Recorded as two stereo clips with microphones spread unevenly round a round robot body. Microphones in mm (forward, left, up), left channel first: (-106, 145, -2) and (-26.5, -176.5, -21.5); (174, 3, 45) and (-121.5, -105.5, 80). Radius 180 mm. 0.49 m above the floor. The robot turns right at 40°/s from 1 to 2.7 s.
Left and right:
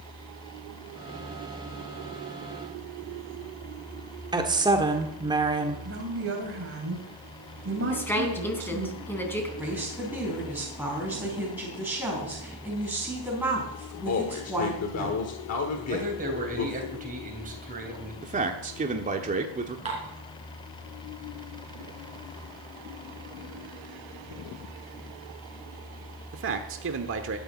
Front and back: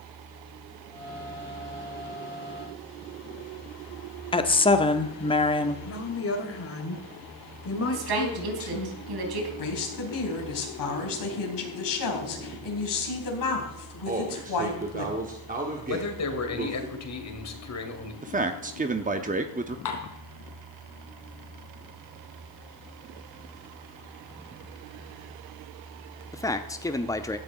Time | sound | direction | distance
4.3 | a woman speaking | 20° right | 1.2 m
5.8 | a woman speaking | 20° right | 2.5 m
7.9 | a woman speaking | 170° right | 4 m
9.6 | a woman speaking | 10° left | 4 m
14.1 | a man speaking | 135° left | 1.4 m
15.9 | a man speaking | 10° right | 3 m
18.2 | a man speaking | 105° right | 1.0 m
19.9 | dishes clattering | 5° right | 3.5 m
26.3 | a man speaking | 50° right | 0.9 m